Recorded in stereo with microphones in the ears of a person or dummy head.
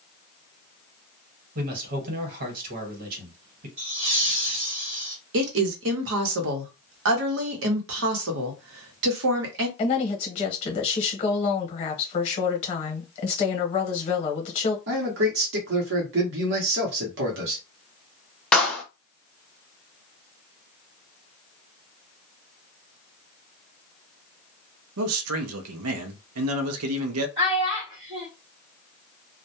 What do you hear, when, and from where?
1.6 s a man speaking: 55° right (ahead or behind), 1.1 m
3.8 s laughter: 55° right (ahead or behind), 1.3 m
5.3 s a woman speaking: 65° right (ahead or behind), 0.9 m
9.8 s a woman speaking: 35° left (ahead or behind), 0.9 m
14.9 s a man speaking: 55° right (ahead or behind), 0.9 m
18.5 s a clap: 10° left (ahead or behind), 0.7 m
25.0 s a man speaking: 85° right, 0.5 m
27.4 s a child speaking: 35° right (ahead or behind), 1.2 m